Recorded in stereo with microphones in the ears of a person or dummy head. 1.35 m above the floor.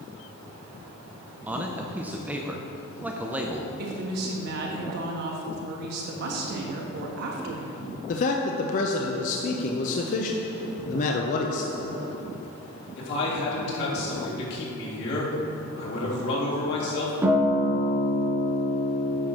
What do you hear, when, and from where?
1.5 s a man speaking: 5° right (ahead or behind), 0.6 m
3.8 s a woman speaking: 65° right (ahead or behind), 1.5 m
8.1 s a man speaking: 45° left (ahead or behind), 0.8 m
13.0 s a man speaking: 65° left (ahead or behind), 3 m
17.2 s a guitar: 10° right (ahead or behind), 2.5 m